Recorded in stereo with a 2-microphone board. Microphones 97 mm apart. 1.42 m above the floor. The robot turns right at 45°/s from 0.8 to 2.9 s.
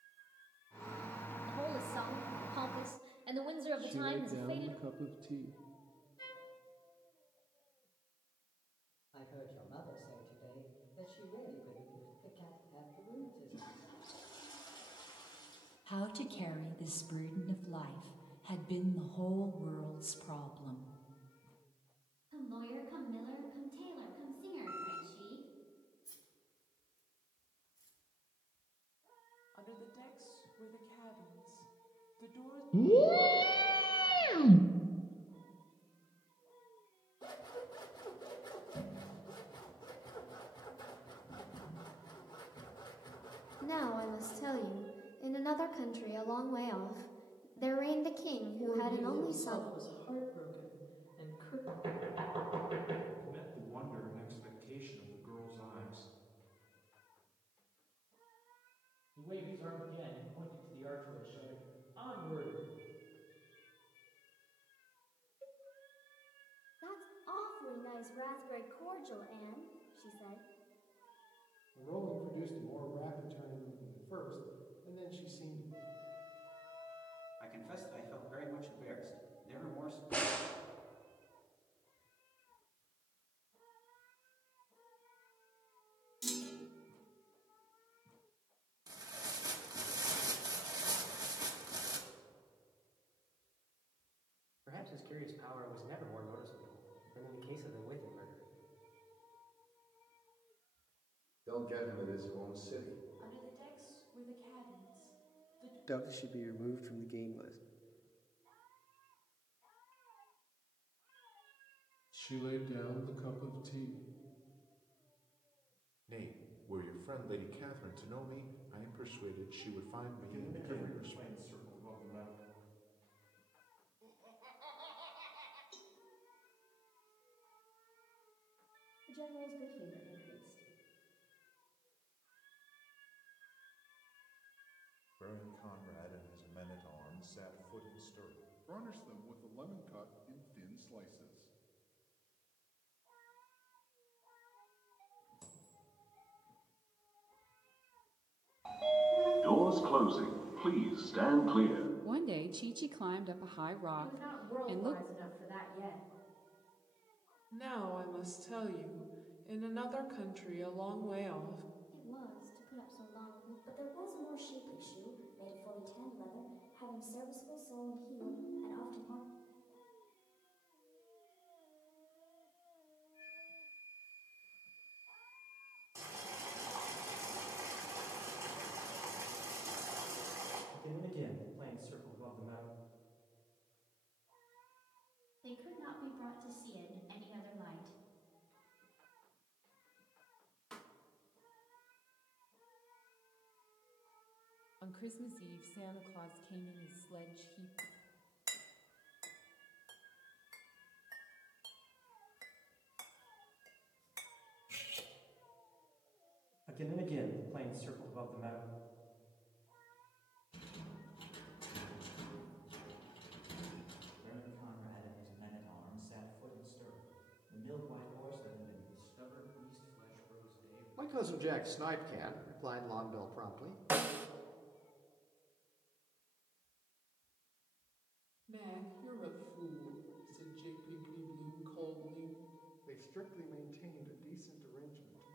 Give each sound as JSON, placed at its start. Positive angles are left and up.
{"t": 1.5, "sound": "a woman speaking", "azimuth_deg": -175, "distance_m": 1.2}
{"t": 3.8, "sound": "a woman speaking", "side_deg": -55, "distance_m": 0.6}
{"t": 6.2, "sound": "a trumpet", "side_deg": 50, "distance_m": 3.5}
{"t": 9.1, "sound": "a man speaking", "side_deg": 70, "distance_m": 3.5}
{"t": 13.5, "sound": "a toilet flushing", "side_deg": 55, "distance_m": 3.5}
{"t": 15.9, "sound": "a woman speaking", "side_deg": 70, "distance_m": 1.3}
{"t": 22.3, "sound": "a woman speaking", "side_deg": -70, "distance_m": 4.0}
{"t": 24.7, "sound": "a squeak", "side_deg": -25, "distance_m": 1.1}
{"t": 26.1, "sound": "keys jangling", "side_deg": 40, "distance_m": 5.5}
{"t": 29.5, "sound": "a woman speaking", "side_deg": 40, "distance_m": 1.6}
{"t": 32.7, "sound": "a scream", "side_deg": 55, "distance_m": 0.7}
{"t": 37.2, "sound": "scissors", "side_deg": 50, "distance_m": 1.4}
{"t": 43.6, "sound": "a woman speaking", "side_deg": 35, "distance_m": 1.0}
{"t": 48.6, "sound": "a woman speaking", "side_deg": 65, "distance_m": 4.5}
{"t": 51.7, "sound": "knocking", "side_deg": -75, "distance_m": 4.5}
{"t": 53.2, "sound": "a man speaking", "side_deg": -20, "distance_m": 4.0}
{"t": 59.2, "sound": "a man speaking", "side_deg": -60, "distance_m": 4.0}
{"t": 65.4, "sound": "a cowbell", "side_deg": 15, "distance_m": 1.7}
{"t": 66.8, "sound": "a woman speaking", "side_deg": 85, "distance_m": 1.7}
{"t": 71.8, "sound": "a man speaking", "side_deg": 80, "distance_m": 5.0}
{"t": 75.7, "sound": "a flute", "side_deg": -40, "distance_m": 3.0}
{"t": 77.4, "sound": "a man speaking", "side_deg": -5, "distance_m": 4.5}
{"t": 80.1, "sound": "a crack", "side_deg": 15, "distance_m": 3.0}
{"t": 86.2, "sound": "a clunk", "side_deg": 0, "distance_m": 0.8}
{"t": 88.9, "sound": "tearing paper", "side_deg": -40, "distance_m": 1.4}
{"t": 94.7, "sound": "a man speaking", "side_deg": -45, "distance_m": 2.0}
{"t": 101.5, "sound": "a man speaking", "side_deg": -50, "distance_m": 3.5}
{"t": 103.2, "sound": "a woman speaking", "side_deg": -50, "distance_m": 5.0}
{"t": 105.9, "sound": "a man speaking", "side_deg": 35, "distance_m": 0.7}
{"t": 112.1, "sound": "a woman speaking", "side_deg": 50, "distance_m": 2.5}
{"t": 116.1, "sound": "a man speaking", "side_deg": -60, "distance_m": 1.4}
{"t": 120.2, "sound": "a man speaking", "side_deg": -30, "distance_m": 5.0}
{"t": 124.0, "sound": "laughter", "side_deg": -45, "distance_m": 1.9}
{"t": 125.7, "sound": "a cowbell", "side_deg": 80, "distance_m": 4.0}
{"t": 129.1, "sound": "a woman speaking", "side_deg": 45, "distance_m": 5.0}
{"t": 135.2, "sound": "a man speaking", "side_deg": 50, "distance_m": 1.4}
{"t": 138.7, "sound": "a man speaking", "side_deg": -20, "distance_m": 1.4}
{"t": 145.4, "sound": "a dropped coin", "side_deg": 0, "distance_m": 2.5}
{"t": 148.7, "sound": "a sliding door", "side_deg": -5, "distance_m": 1.0}
{"t": 152.0, "sound": "a woman speaking", "side_deg": -50, "distance_m": 0.5}
{"t": 154.0, "sound": "a woman speaking", "side_deg": -20, "distance_m": 4.5}
{"t": 157.5, "sound": "a woman speaking", "side_deg": 0, "distance_m": 1.7}
{"t": 161.9, "sound": "a woman speaking", "side_deg": 70, "distance_m": 2.5}
{"t": 163.7, "sound": "a woman speaking", "side_deg": 45, "distance_m": 2.5}
{"t": 168.2, "sound": "a ringtone", "side_deg": -40, "distance_m": 4.0}
{"t": 173.1, "sound": "a flute", "side_deg": 80, "distance_m": 4.5}
{"t": 175.9, "sound": "boiling", "side_deg": -30, "distance_m": 3.5}
{"t": 180.7, "sound": "a man speaking", "side_deg": -55, "distance_m": 2.0}
{"t": 185.4, "sound": "a woman speaking", "side_deg": -50, "distance_m": 3.5}
{"t": 190.7, "sound": "a pop", "side_deg": 5, "distance_m": 1.0}
{"t": 194.8, "sound": "a woman speaking", "side_deg": 65, "distance_m": 0.9}
{"t": 197.8, "sound": "a clink", "side_deg": -35, "distance_m": 1.1}
{"t": 204.7, "sound": "cutlery clinking", "side_deg": -30, "distance_m": 1.1}
{"t": 206.7, "sound": "a man speaking", "side_deg": -20, "distance_m": 4.0}
{"t": 210.5, "sound": "a rattle", "side_deg": 75, "distance_m": 4.5}
{"t": 214.2, "sound": "a man speaking", "side_deg": -75, "distance_m": 4.5}
{"t": 218.9, "sound": "a man speaking", "side_deg": -50, "distance_m": 5.5}
{"t": 221.0, "sound": "a man speaking", "side_deg": -45, "distance_m": 1.2}
{"t": 223.9, "sound": "a snare drum", "side_deg": -20, "distance_m": 0.8}
{"t": 228.5, "sound": "a woman speaking", "side_deg": -85, "distance_m": 2.5}
{"t": 232.9, "sound": "a man speaking", "side_deg": 30, "distance_m": 1.6}